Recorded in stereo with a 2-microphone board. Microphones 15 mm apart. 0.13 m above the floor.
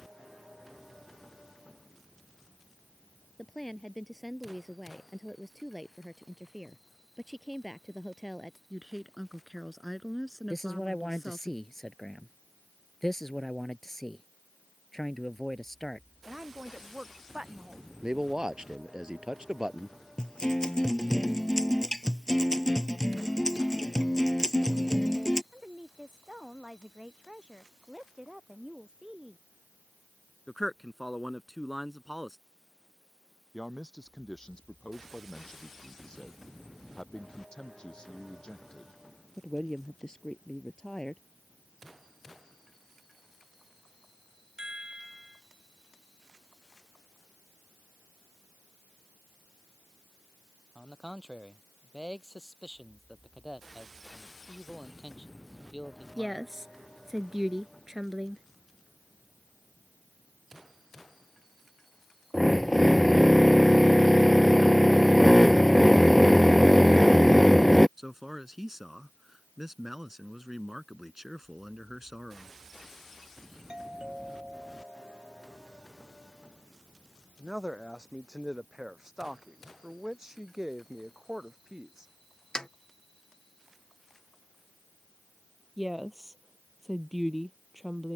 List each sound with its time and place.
3.4 s a woman speaking: 25° left (ahead or behind)
8.7 s a woman speaking: 15° right (ahead or behind)
10.5 s a man speaking: 30° left (ahead or behind)
16.3 s a woman speaking: 65° right (ahead or behind)
18.0 s a man speaking: 60° right (ahead or behind)
20.2 s a guitar: 65° left (ahead or behind)
25.5 s a woman speaking: 80° right
30.5 s a man speaking: 10° left (ahead or behind)
33.5 s a man speaking: 65° left (ahead or behind)
39.4 s a woman speaking: 60° left (ahead or behind)
44.6 s a chime: 70° right (ahead or behind)
50.8 s a man speaking: 10° right (ahead or behind)
56.2 s a woman speaking: 25° right (ahead or behind)
62.3 s a drill: 15° left (ahead or behind)
68.0 s a man speaking: 25° right (ahead or behind)
73.7 s a doorbell: 80° right
77.4 s a man speaking: 45° right (ahead or behind)
82.5 s a snare drum: 55° left (ahead or behind)
85.8 s a woman speaking: 5° right (ahead or behind)